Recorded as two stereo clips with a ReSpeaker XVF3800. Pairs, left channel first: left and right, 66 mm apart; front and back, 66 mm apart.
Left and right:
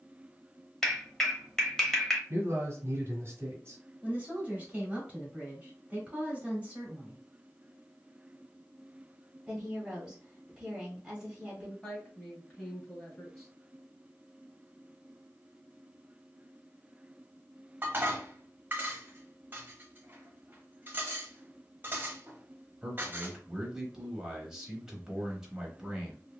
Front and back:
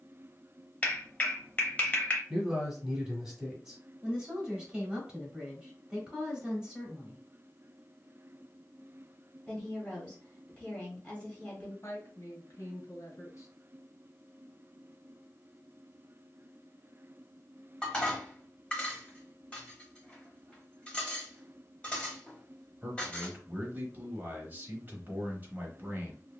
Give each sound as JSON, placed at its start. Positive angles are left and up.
{"t": 0.8, "sound": "a clap", "azimuth_deg": 15, "distance_m": 0.7}
{"t": 2.3, "sound": "a man speaking", "azimuth_deg": -105, "distance_m": 1.5}
{"t": 4.0, "sound": "a woman speaking", "azimuth_deg": -120, "distance_m": 1.4}
{"t": 9.5, "sound": "a woman speaking", "azimuth_deg": -35, "distance_m": 1.6}
{"t": 11.8, "sound": "a woman speaking", "azimuth_deg": 25, "distance_m": 1.3}
{"t": 17.8, "sound": "dishes clattering", "azimuth_deg": -65, "distance_m": 0.9}
{"t": 22.8, "sound": "a man speaking", "azimuth_deg": -165, "distance_m": 1.0}